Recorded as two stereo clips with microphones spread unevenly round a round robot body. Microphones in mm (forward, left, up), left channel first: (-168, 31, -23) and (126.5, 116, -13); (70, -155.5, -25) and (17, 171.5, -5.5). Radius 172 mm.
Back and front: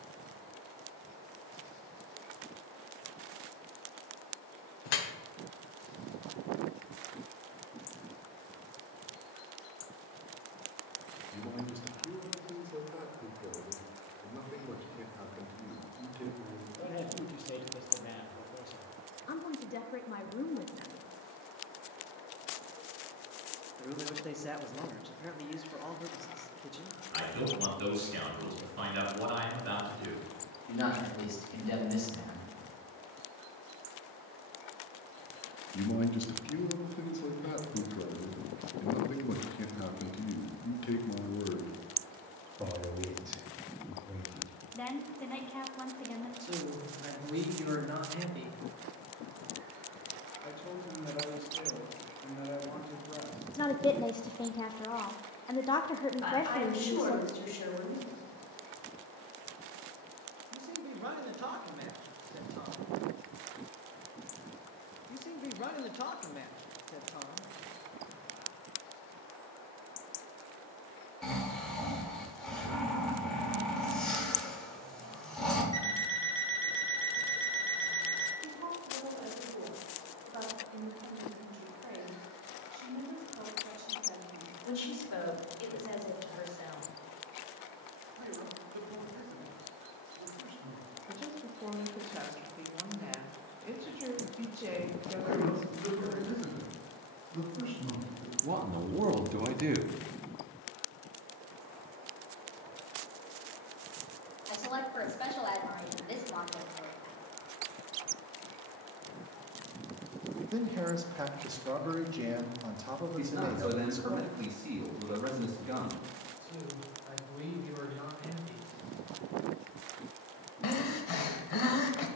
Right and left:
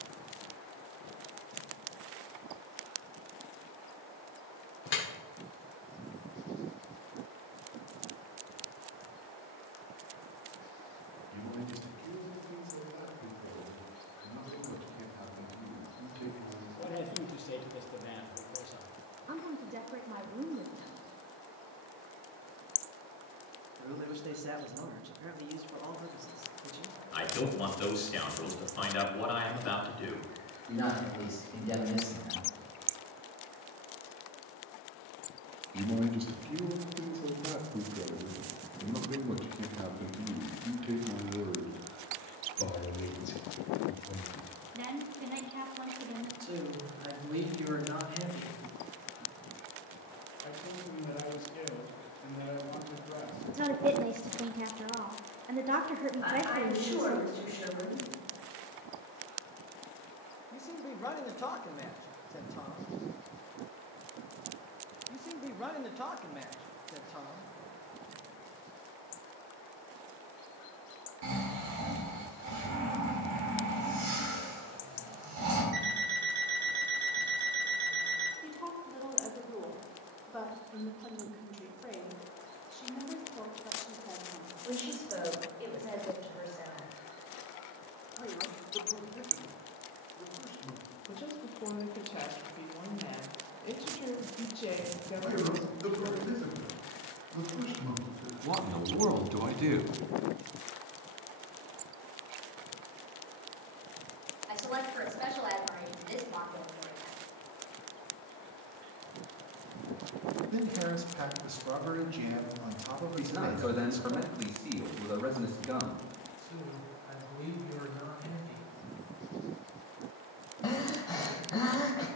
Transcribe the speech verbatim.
You want to secure the things that are controlled, and nothing much can happen to you. What have you to say to Mister Man, Professor? I'm going to decorate my room with them. I really wish they sat with Leonard, apparently used for all purposes. Kitchen. I don't want those scoundrels to find out what I am about to do. Do not at least condemn this man. You mind just a few other things like that, controlled, and nothing much can happen to you. You take my word. Follow it. Then, the nightcap once again. So, I believe you are not happy. I told him that I was ill and that I wanted rest. It's not a bit nice to think after all. And the doctor hurt me dreadfully. I'm sure, Mister Sherman. You seem to be running the talking match, said Tom. You seem to be running the talking match, said Tom. In the feminine country phrase, she never spoke, but she said something. When she spoke, it was as if to herself. Higher up, the propediment, the first movement. But just before the catastrophe, one man, Integer D J Higher up, the propediment, the first movement. What in the world do I do? I select for a special admiration this marvelous story. Then Harris packed the strawberry jam on top of his plate. It's not so then hermetically sealed with a resinous gum. Two, I believe you are not happy.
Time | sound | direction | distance
4.8 | dripping | 140° right | 0.8 m
11.3 | a man speaking | 100° left | 1.8 m
16.8 | a man speaking | 120° right | 0.8 m
19.3 | a woman speaking | 160° left | 0.5 m
23.8 | a man speaking | 110° left | 0.9 m
27.1 | a man speaking | 35° right | 3.5 m
30.7 | a man speaking | 165° right | 1.9 m
35.7 | a man speaking | 170° left | 1.0 m
42.6 | a man speaking | 60° right | 1.2 m
44.7 | a woman speaking | 120° left | 1.0 m
46.4 | a man speaking | 60° left | 1.6 m
50.4 | a man speaking | 105° right | 1.0 m
53.5 | a woman speaking | 140° left | 0.5 m
56.2 | a woman speaking | straight behind | 3.5 m
60.5 | a man speaking | 10° right | 0.9 m
65.1 | a man speaking | 165° right | 0.6 m
71.2 | snoring | 110° left | 2.5 m
75.7 | an alarm clock | 85° left | 2 m
78.4 | a woman speaking | 5° left | 1.6 m
84.7 | a woman speaking | 175° right | 2.5 m
88.2 | a man speaking | straight ahead | 1.7 m
91.1 | a woman speaking | 55° right | 0.9 m
95.2 | a man speaking | 55° left | 3.5 m
98.4 | a man speaking | 75° left | 0.8 m
104.5 | a woman speaking | 125° left | 2.0 m
110.5 | a man speaking | 90° left | 1.0 m
113.2 | a man speaking | 20° left | 1.1 m
116.4 | a man speaking | 100° left | 4 m
120.6 | breathing | 160° right | 1.4 m